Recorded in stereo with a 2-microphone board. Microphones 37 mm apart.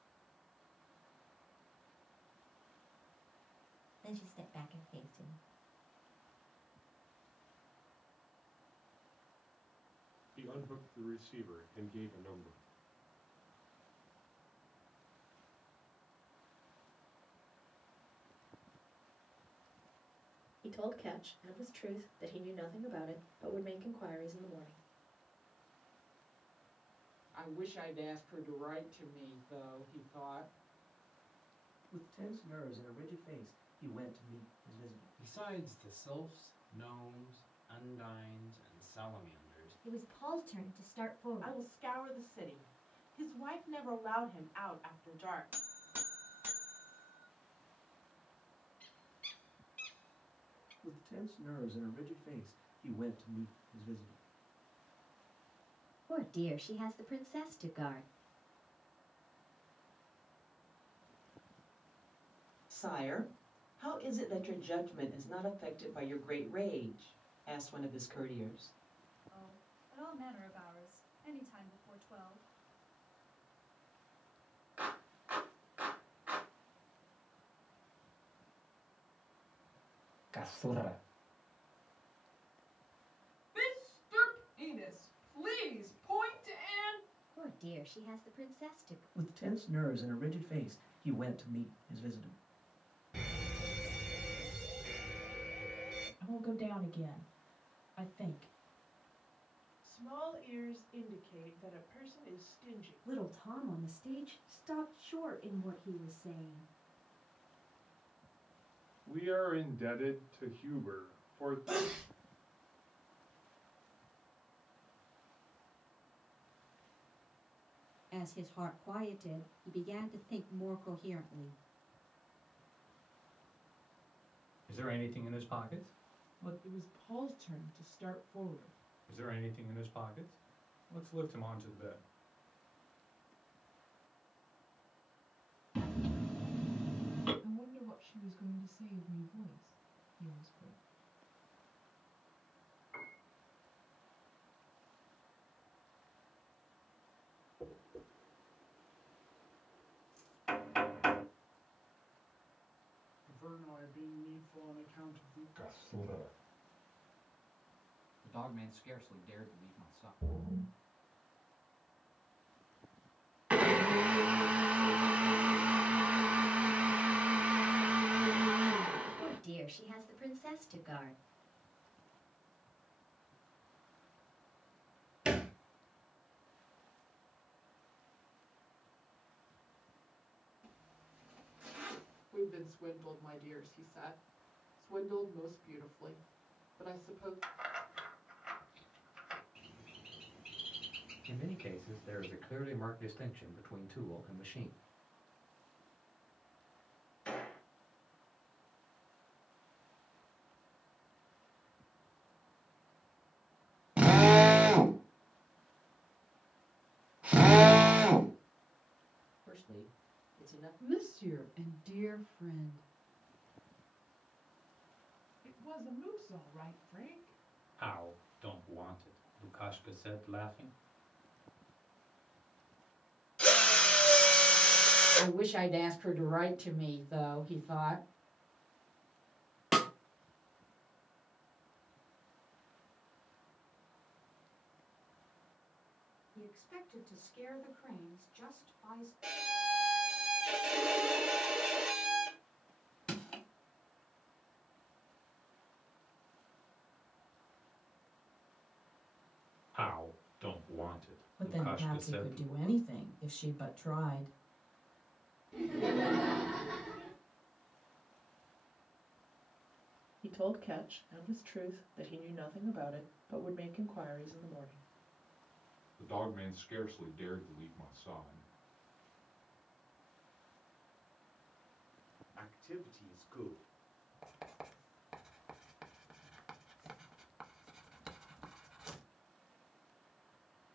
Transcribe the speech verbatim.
Then she stepped back and faced him. He unhooked the receiver and gave a number. He told Ketch, and with truth, that he knew nothing about it, but would make inquiries in the morning. I wish I'd asked her to write to me, though, he thought. With tense nerves and a rigid face, he went to meet his visitor. Besides the sylphs, gnomes, undines, and salamanders, it was Paul's turn to start forward. I will scour the city. His wife never allowed him out after dark. With tense nerves and a rigid face, he went to meet his visitor. Poor dear, she has the princess to guard. Sire, how is it that your judgment is not affected by your great rage? Asked one of his courtiers. Oh, at all manner of hours, any time before twelve. Casurra. Mister Penis, please point and... Poor dear, she has the princess to... With tense nerves and a rigid face, he went to meet his visitor. I won't go down again, I think. Small ears indicate that a person is stingy. Little Tom on the stage stopped short in what he was saying. We are indebted to Huber for... As his heart quieted, he began to think more coherently. Is there anything in his pockets? Well, it was Paul's turn to start forward. Is there anything in his pockets? Let's lift him onto the bed. I wonder what she was going to say of new voice, he whispered. Vernoy being needful on account of the Casurra. The dogman scarcely dared to leave my supper. Oh dear, she has the princess to guard. We've been swindled, my dears, he said. Swindled most beautifully. But I suppose... In many cases, there is a clearly marked distinction between tool and machine. Firstly, it's enough... Monsieur and dear friend. It was a moose, all right, Frank. How? Don't want it, Lukashka said, laughing. I wish I'd asked her to write to me, though, he thought. He expected to scare the cranes just by... How? Don't want it. But then perhaps he could do anything if she but tried. He told Ketch, and with truth, that he knew nothing about it, but would make inquiries in the morning. The dogman scarcely dared to leave my side. Activity is good.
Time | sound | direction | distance
4.0 | a woman speaking | 20° left (ahead or behind) | 1.0 m
10.4 | a man speaking | 15° right (ahead or behind) | 1.3 m
20.6 | a woman speaking | 5° right (ahead or behind) | 1.3 m
27.3 | a woman speaking | 30° right (ahead or behind) | 1.5 m
31.9 | a man speaking | 15° left (ahead or behind) | 1.6 m
35.2 | a man speaking | 40° left (ahead or behind) | 1.5 m
39.8 | a woman speaking | 35° left (ahead or behind) | 1.9 m
41.4 | a woman speaking | 30° left (ahead or behind) | 1.5 m
45.5 | a buzzer | 70° right (ahead or behind) | 0.9 m
48.8 | a bird | 40° left (ahead or behind) | 0.7 m
50.8 | a man speaking | 15° left (ahead or behind) | 1.5 m
56.1 | a woman speaking | 5° left (ahead or behind) | 0.9 m
62.7 | a woman speaking | 30° left (ahead or behind) | 1.7 m
69.3 | a woman speaking | 30° right (ahead or behind) | 1.0 m
74.8 | a clap | 50° right (ahead or behind) | 1.2 m
80.3 | a man speaking | 10° right (ahead or behind) | 1.0 m
83.5 | a shout | centre (ahead or behind) | 1.4 m
87.4 | a woman speaking | centre (ahead or behind) | 1.1 m
89.2 | a man speaking | 20° right (ahead or behind) | 1.0 m
93.1 | an alarm | 10° right (ahead or behind) | 1.5 m
96.2 | a woman speaking | 20° left (ahead or behind) | 1.1 m
99.8 | a woman speaking | 30° left (ahead or behind) | 1.4 m
103.0 | a woman speaking | 15° right (ahead or behind) | 1.6 m
109.1 | a man speaking | 45° right (ahead or behind) | 1.2 m
111.7 | a sneeze | 20° right (ahead or behind) | 0.9 m
118.1 | a woman speaking | 5° right (ahead or behind) | 0.9 m
124.7 | a man speaking | 25° left (ahead or behind) | 1.1 m
126.6 | a woman speaking | 10° left (ahead or behind) | 1.0 m
129.1 | a man speaking | 30° left (ahead or behind) | 1.0 m
135.8 | breathing | 10° left (ahead or behind) | 2 m
137.4 | a woman speaking | 10° right (ahead or behind) | 1.8 m
142.9 | a piano | 10° left (ahead or behind) | 1.6 m
147.6 | a dropped coin | 15° left (ahead or behind) | 1.0 m
150.5 | knocking | 10° left (ahead or behind) | 1.6 m
153.3 | a man speaking | 30° left (ahead or behind) | 1.6 m
155.6 | a man speaking | 35° right (ahead or behind) | 2.0 m
158.2 | a man speaking | 10° left (ahead or behind) | 1.8 m
160.2 | a splash | 50° right (ahead or behind) | 1.4 m
163.5 | a blender | 35° right (ahead or behind) | 0.5 m
169.2 | a woman speaking | centre (ahead or behind) | 1.5 m
175.2 | a thud | 25° right (ahead or behind) | 0.6 m
180.6 | a zipper | 35° right (ahead or behind) | 1.4 m
182.3 | a woman speaking | centre (ahead or behind) | 1.6 m
187.4 | keys jangling | 20° right (ahead or behind) | 0.6 m
189.6 | a bird | 15° right (ahead or behind) | 1.4 m
191.3 | a man speaking | 20° left (ahead or behind) | 1.3 m
197.2 | a gunshot | 30° left (ahead or behind) | 1.0 m
204.0 | a drill | 35° right (ahead or behind) | 0.6 m
209.5 | a man speaking | 10° left (ahead or behind) | 1.2 m
210.8 | a woman speaking | 30° right (ahead or behind) | 1.0 m
215.4 | a woman speaking | 15° left (ahead or behind) | 2 m
217.8 | a man speaking | 35° right (ahead or behind) | 1.5 m
223.4 | a drill | 30° left (ahead or behind) | 0.6 m
225.2 | a woman speaking | 30° right (ahead or behind) | 1.0 m
229.7 | a snare drum | 5° right (ahead or behind) | 0.5 m
236.3 | a woman speaking | 25° left (ahead or behind) | 1.5 m
239.2 | a violin | 20° right (ahead or behind) | 0.7 m
243.1 | crushing | 25° left (ahead or behind) | 1.4 m
249.7 | a man speaking | 15° right (ahead or behind) | 1.6 m
251.4 | a woman speaking | 20° left (ahead or behind) | 0.9 m
255.5 | laughter | 15° right (ahead or behind) | 1.5 m
260.2 | a woman speaking | 45° right (ahead or behind) | 1.2 m
266.0 | a man speaking | 35° left (ahead or behind) | 1.2 m
272.4 | a man speaking | 30° left (ahead or behind) | 1.5 m
274.2 | writing | 15° right (ahead or behind) | 0.5 m